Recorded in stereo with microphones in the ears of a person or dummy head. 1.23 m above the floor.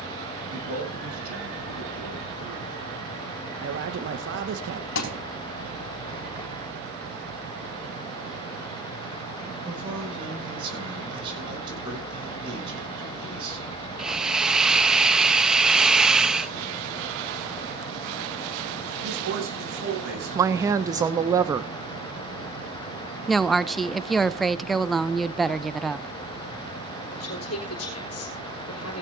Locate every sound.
0.5 s a man speaking: 90° right, 9 m
3.6 s a man speaking: 60° right (ahead or behind), 1.1 m
5.0 s a thud: 75° left (ahead or behind), 3.5 m
9.7 s a man speaking: 30° right (ahead or behind), 8 m
14.0 s a hiss: 5° right (ahead or behind), 0.8 m
19.0 s a man speaking: 85° right, 9 m
20.4 s a woman speaking: 25° right (ahead or behind), 0.5 m
23.3 s a woman speaking: centre (ahead or behind), 0.7 m
27.1 s a woman speaking: 85° left, 3.5 m